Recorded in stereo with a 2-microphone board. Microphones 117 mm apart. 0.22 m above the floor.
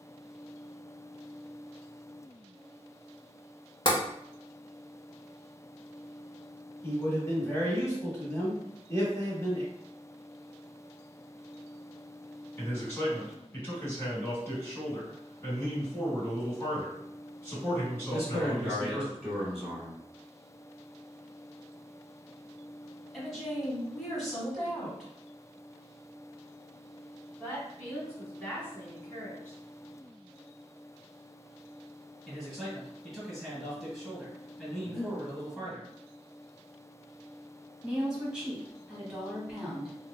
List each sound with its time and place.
3.9 s tapping: 45° left (ahead or behind), 0.7 m
6.8 s a man speaking: 25° left (ahead or behind), 1.0 m
12.6 s a man speaking: 20° left (ahead or behind), 1.9 m
18.1 s a man speaking: centre (ahead or behind), 1.2 m
23.1 s a woman speaking: centre (ahead or behind), 1.4 m
27.4 s a woman speaking: 15° left (ahead or behind), 1.8 m
32.3 s a man speaking: centre (ahead or behind), 1.5 m
34.8 s breathing: 5° left (ahead or behind), 1.0 m
37.8 s a woman speaking: 5° right (ahead or behind), 1.0 m